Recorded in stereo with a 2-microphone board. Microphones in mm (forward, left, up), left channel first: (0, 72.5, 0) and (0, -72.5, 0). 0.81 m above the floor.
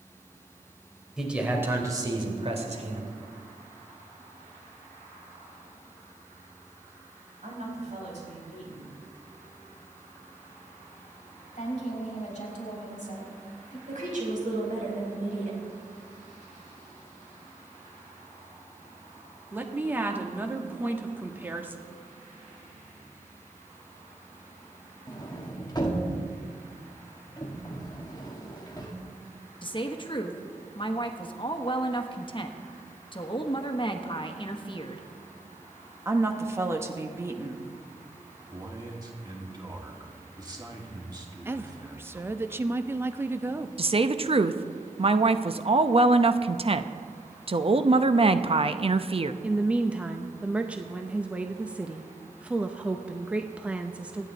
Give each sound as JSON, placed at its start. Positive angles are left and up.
{"t": 1.2, "sound": "a man speaking", "side_deg": -5, "distance_m": 3.0}
{"t": 7.4, "sound": "a woman speaking", "side_deg": -55, "distance_m": 4.5}
{"t": 11.6, "sound": "a woman speaking", "side_deg": 50, "distance_m": 5.5}
{"t": 13.9, "sound": "a woman speaking", "side_deg": -60, "distance_m": 4.5}
{"t": 19.5, "sound": "a woman speaking", "side_deg": -15, "distance_m": 1.4}
{"t": 25.1, "sound": "a sliding door", "side_deg": 30, "distance_m": 1.6}
{"t": 29.6, "sound": "a woman speaking", "side_deg": 35, "distance_m": 1.2}
{"t": 36.0, "sound": "a woman speaking", "side_deg": -20, "distance_m": 1.3}
{"t": 38.5, "sound": "a man speaking", "side_deg": -30, "distance_m": 2.5}
{"t": 41.5, "sound": "a woman speaking", "side_deg": -15, "distance_m": 0.6}
{"t": 43.8, "sound": "a woman speaking", "side_deg": -40, "distance_m": 0.6}
{"t": 49.4, "sound": "a woman speaking", "side_deg": -10, "distance_m": 0.7}